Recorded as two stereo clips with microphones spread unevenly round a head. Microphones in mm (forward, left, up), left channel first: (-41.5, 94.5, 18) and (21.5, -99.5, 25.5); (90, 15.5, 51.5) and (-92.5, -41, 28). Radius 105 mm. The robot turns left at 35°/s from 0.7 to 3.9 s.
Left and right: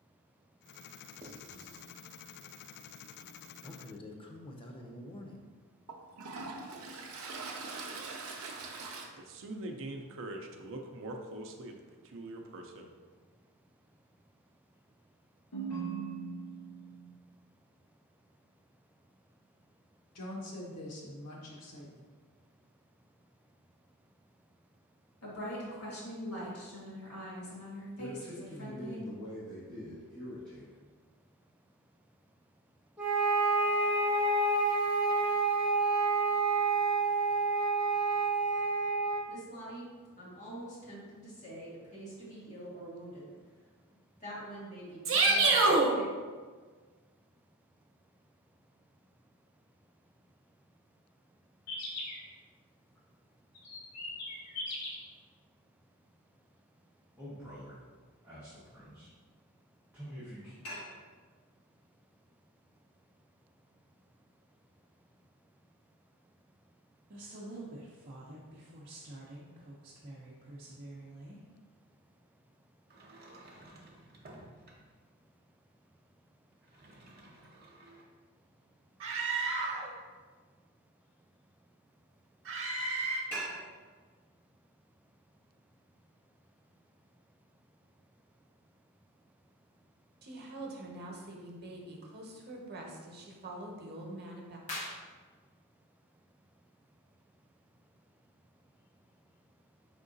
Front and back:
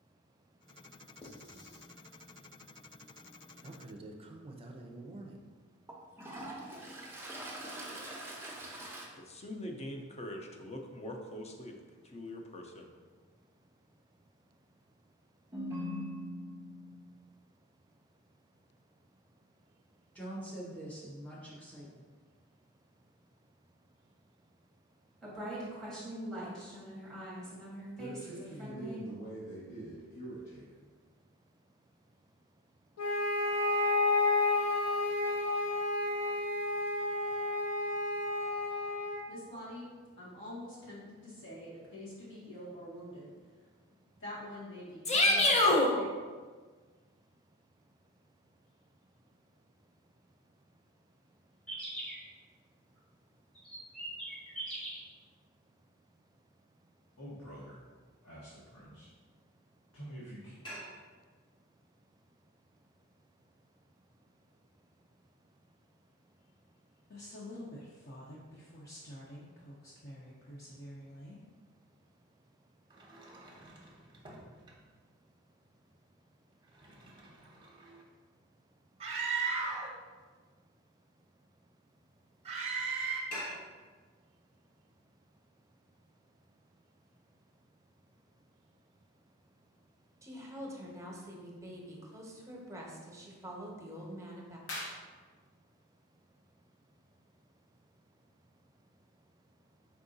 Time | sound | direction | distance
1.2 | writing | 5° right | 0.7 m
3.6 | a man speaking | 170° left | 0.5 m
5.9 | a toilet flushing | 80° right | 0.5 m
9.2 | a man speaking | 45° right | 0.5 m
15.5 | a ringtone | 120° left | 1.9 m
20.1 | a woman speaking | 100° left | 1.0 m
25.2 | a woman speaking | 105° left | 1.7 m
28.0 | a man speaking | 20° left | 1.6 m
33.0 | a flute | 10° left | 0.7 m
39.3 | a woman speaking | 50° left | 1.7 m
45.0 | a shout | 40° right | 0.9 m
51.7 | a bird | 100° left | 0.9 m
57.2 | a man speaking | 10° left | 1.1 m
60.6 | dishes clattering | 85° left | 0.9 m
67.1 | a woman speaking | 25° right | 0.6 m
72.9 | a sliding door | 105° right | 0.8 m
79.0 | a scream | 100° right | 0.7 m
83.3 | dishes clattering | 25° left | 0.9 m
90.2 | a woman speaking | 95° right | 0.9 m
94.7 | a clap | 50° left | 0.8 m